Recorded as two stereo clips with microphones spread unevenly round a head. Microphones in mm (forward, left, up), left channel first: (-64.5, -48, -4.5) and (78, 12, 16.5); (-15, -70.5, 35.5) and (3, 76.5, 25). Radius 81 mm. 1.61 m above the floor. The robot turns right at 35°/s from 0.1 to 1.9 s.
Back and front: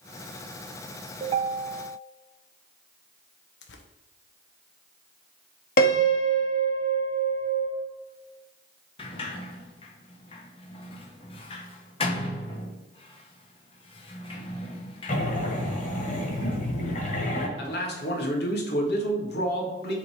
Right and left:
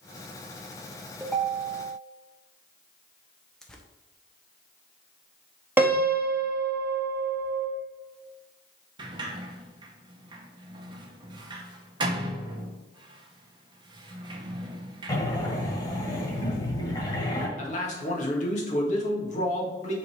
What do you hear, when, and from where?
1.2 s a ringtone: 15° right, 1.0 m; by 2.0 s 10° left, 1.0 m
3.6 s tearing paper: 175° left, 1.0 m
5.8 s a piano: 160° left, 1.7 m
9.0 s a sliding door: 145° left, 0.9 m
15.1 s breathing: 145° right, 1.7 m
17.6 s a man speaking: 140° right, 1.9 m